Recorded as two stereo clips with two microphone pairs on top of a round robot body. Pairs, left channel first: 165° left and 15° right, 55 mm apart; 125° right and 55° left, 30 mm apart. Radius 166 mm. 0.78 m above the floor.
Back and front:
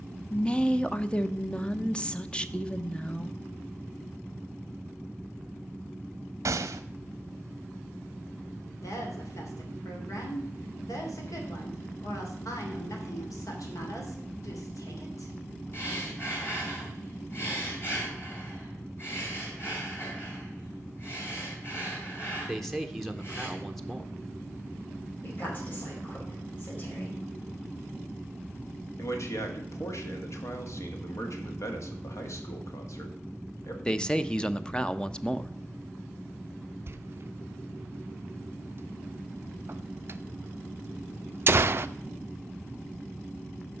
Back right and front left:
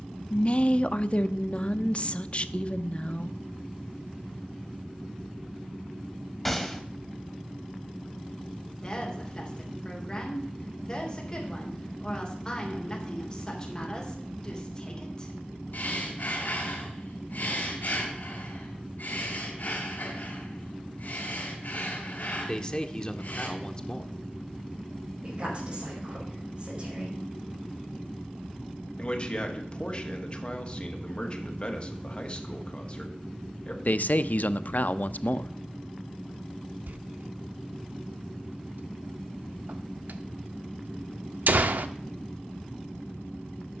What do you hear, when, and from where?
0.3 s a woman speaking: 135° right, 0.8 m
6.5 s a gunshot: 45° right, 0.6 m
8.8 s a woman speaking: 170° left, 3 m
15.7 s breathing: 150° right, 4 m
22.5 s a man speaking: 110° right, 1.0 m
25.2 s a woman speaking: 105° left, 5.5 m
29.0 s a man speaking: 175° right, 2.0 m
33.9 s a man speaking: 125° right, 0.6 m
36.9 s a door slam: 30° left, 0.5 m